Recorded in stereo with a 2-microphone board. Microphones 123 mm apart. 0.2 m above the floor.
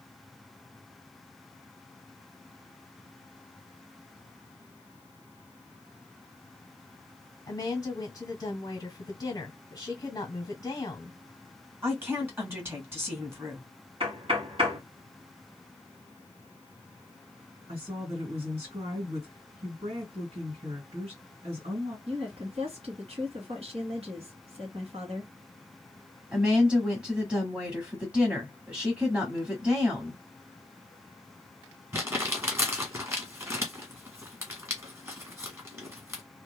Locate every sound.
7.5 s a woman speaking: 30° left (ahead or behind), 1.4 m
11.8 s a woman speaking: 20° right (ahead or behind), 1.8 m
14.0 s knocking: 45° right (ahead or behind), 1.7 m
17.7 s a woman speaking: 45° right (ahead or behind), 2.5 m
22.1 s a woman speaking: 55° right (ahead or behind), 1.8 m
26.3 s a woman speaking: 10° right (ahead or behind), 1.4 m
31.9 s crumpling: 20° right (ahead or behind), 1.5 m